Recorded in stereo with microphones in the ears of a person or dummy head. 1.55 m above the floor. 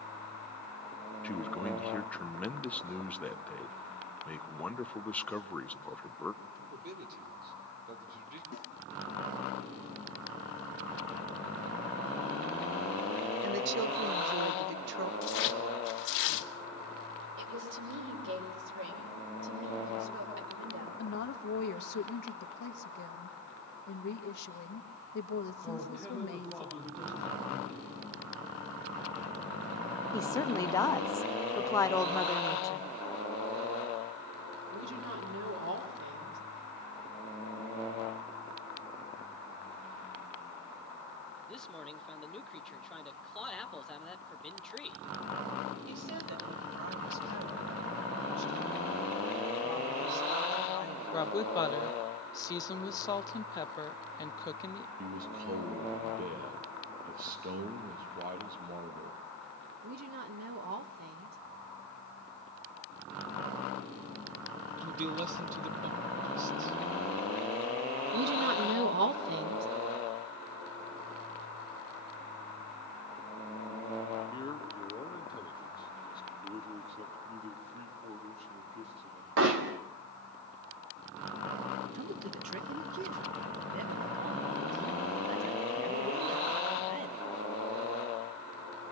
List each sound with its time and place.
1.2 s a man speaking: 5° left (ahead or behind), 0.9 m
6.4 s a man speaking: 45° right (ahead or behind), 3.5 m
8.5 s a snare drum: 50° left (ahead or behind), 2 m
13.4 s a woman speaking: 60° right (ahead or behind), 1.1 m
15.2 s tearing paper: 65° left (ahead or behind), 1.4 m
17.4 s a woman speaking: 70° right (ahead or behind), 5.5 m
21.0 s a woman speaking: 60° left (ahead or behind), 1.4 m
25.6 s a man speaking: centre (ahead or behind), 5 m
30.1 s a woman speaking: 15° left (ahead or behind), 1.0 m
34.7 s a woman speaking: 80° right, 5 m
41.5 s a man speaking: 10° left (ahead or behind), 1.1 m
45.9 s a woman speaking: 85° right, 6.5 m
51.1 s a woman speaking: 25° left (ahead or behind), 0.6 m
55.0 s a man speaking: 45° right (ahead or behind), 1.9 m
59.8 s a woman speaking: 55° right (ahead or behind), 1.1 m
64.8 s a man speaking: 40° right (ahead or behind), 1.0 m
68.1 s a woman speaking: 55° right (ahead or behind), 1.4 m
74.3 s a man speaking: 20° left (ahead or behind), 1.1 m
76.4 s a man speaking: 30° right (ahead or behind), 3.5 m
79.4 s hammering: 75° right (ahead or behind), 2 m
81.9 s a man speaking: 50° right (ahead or behind), 0.9 m